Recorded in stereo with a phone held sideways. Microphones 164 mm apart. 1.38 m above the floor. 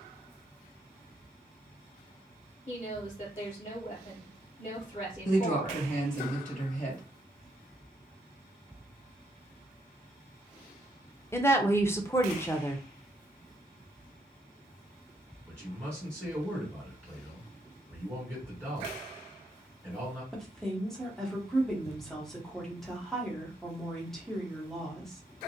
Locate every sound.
2.7 s a woman speaking: 35° left (ahead or behind), 0.8 m
5.2 s a woman speaking: 45° left (ahead or behind), 1.1 m
11.3 s a woman speaking: 15° left (ahead or behind), 0.5 m
15.5 s a man speaking: 15° right (ahead or behind), 1.3 m
20.3 s a woman speaking: centre (ahead or behind), 0.9 m